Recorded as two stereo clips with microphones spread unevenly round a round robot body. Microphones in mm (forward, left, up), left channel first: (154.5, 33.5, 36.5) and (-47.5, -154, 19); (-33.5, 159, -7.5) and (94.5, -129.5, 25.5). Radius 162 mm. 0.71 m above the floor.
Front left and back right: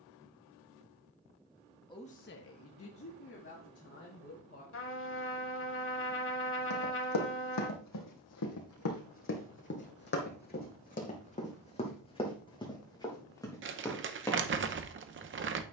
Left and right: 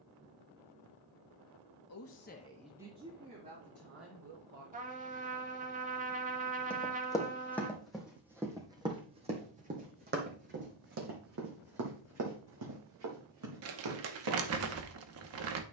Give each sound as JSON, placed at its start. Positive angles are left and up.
{"t": 1.9, "sound": "a woman speaking", "azimuth_deg": 120, "distance_m": 1.2}
{"t": 4.7, "sound": "a trumpet", "azimuth_deg": 0, "distance_m": 1.3}
{"t": 6.7, "sound": "running footsteps", "azimuth_deg": 40, "distance_m": 2.5}
{"t": 13.6, "sound": "crumpling", "azimuth_deg": -110, "distance_m": 0.9}